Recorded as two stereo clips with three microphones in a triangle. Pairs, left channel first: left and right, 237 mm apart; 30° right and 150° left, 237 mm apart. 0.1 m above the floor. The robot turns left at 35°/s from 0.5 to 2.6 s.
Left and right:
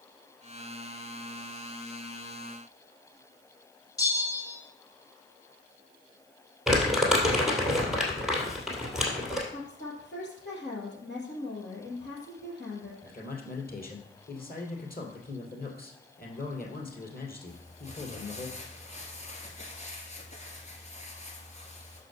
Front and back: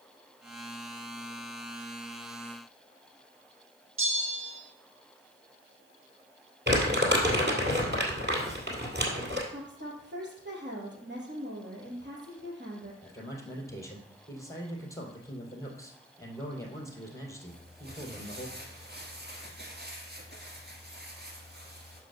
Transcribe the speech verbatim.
Comstock first beheld Meta Molar in passing through Hamburg. After much meditation, he decided to consult the King of the Nooks, and going at once to His Majesty, he paid him the visit.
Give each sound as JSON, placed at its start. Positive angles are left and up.
{"t": 4.0, "sound": "a bell", "azimuth_deg": 165, "distance_m": 1.8}
{"t": 6.7, "sound": "crumpling", "azimuth_deg": 180, "distance_m": 2.5}
{"t": 9.5, "sound": "a woman speaking", "azimuth_deg": 120, "distance_m": 3.0}
{"t": 13.0, "sound": "a man speaking", "azimuth_deg": 45, "distance_m": 2.5}
{"t": 17.5, "sound": "crumpling", "azimuth_deg": 135, "distance_m": 1.8}